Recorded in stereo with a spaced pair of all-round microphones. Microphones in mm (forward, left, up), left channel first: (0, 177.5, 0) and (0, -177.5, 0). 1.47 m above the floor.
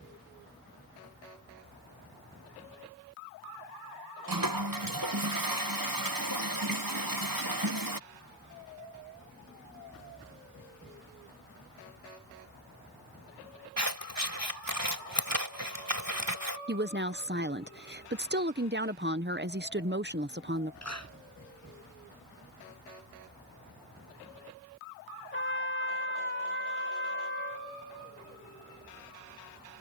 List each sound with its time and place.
4.3 s a toilet flushing: 65° right (ahead or behind)
13.8 s scissors: 65° right (ahead or behind)
16.7 s a woman speaking: 30° right (ahead or behind)
20.8 s a clap: 45° left (ahead or behind)
25.3 s a trumpet: 30° left (ahead or behind)